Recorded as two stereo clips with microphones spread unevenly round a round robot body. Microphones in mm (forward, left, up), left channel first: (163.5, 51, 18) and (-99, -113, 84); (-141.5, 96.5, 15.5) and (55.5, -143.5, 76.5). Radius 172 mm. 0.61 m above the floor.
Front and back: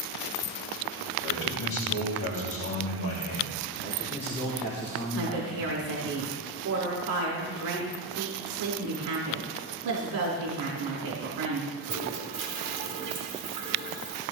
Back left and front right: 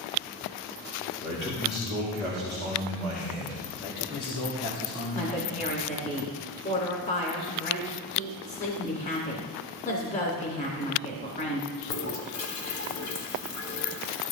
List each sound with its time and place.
1.2 s a man speaking: 55° left, 2.5 m
3.8 s a man speaking: 110° left, 2.0 m
5.1 s a woman speaking: 170° right, 2.5 m
11.8 s a toilet flushing: 165° left, 3.5 m